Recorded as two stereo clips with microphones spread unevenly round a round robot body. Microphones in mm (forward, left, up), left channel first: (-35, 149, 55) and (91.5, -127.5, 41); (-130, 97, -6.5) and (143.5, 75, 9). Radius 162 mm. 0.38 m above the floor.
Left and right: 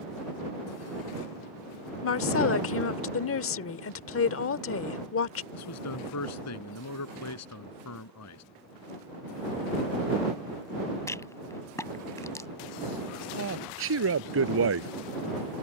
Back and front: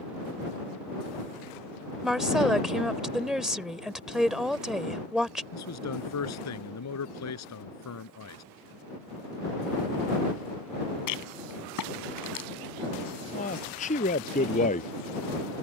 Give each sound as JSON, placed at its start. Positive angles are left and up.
{"t": 2.0, "sound": "a woman speaking", "azimuth_deg": 85}
{"t": 5.5, "sound": "a man speaking", "azimuth_deg": 155}
{"t": 11.1, "sound": "a rattle", "azimuth_deg": -165}
{"t": 13.3, "sound": "a man speaking", "azimuth_deg": -115}